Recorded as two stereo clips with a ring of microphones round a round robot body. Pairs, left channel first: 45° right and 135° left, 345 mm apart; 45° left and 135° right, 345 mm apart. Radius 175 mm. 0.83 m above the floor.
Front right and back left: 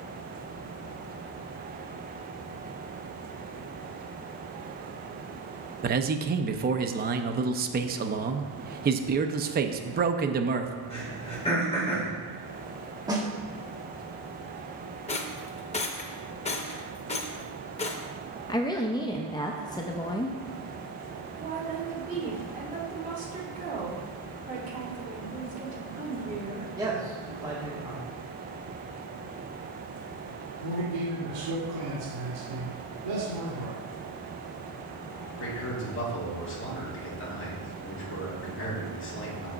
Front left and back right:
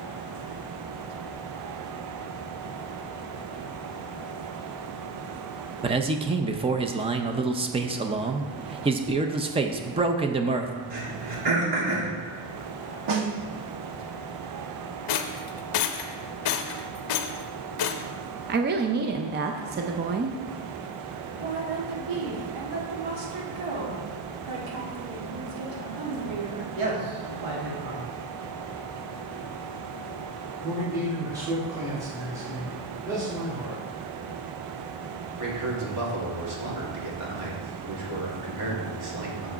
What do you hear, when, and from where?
5.8 s a man speaking: 165° left, 0.5 m
10.9 s throat clearing: 120° right, 2 m
13.1 s a snare drum: 145° right, 1.5 m
15.1 s a rattle: 25° left, 0.6 m
18.5 s a woman speaking: 110° right, 0.5 m
21.4 s a woman speaking: 155° right, 2 m
26.8 s a man speaking: 145° right, 1.9 m
30.6 s a man speaking: 145° left, 2 m
35.4 s a man speaking: 100° right, 2 m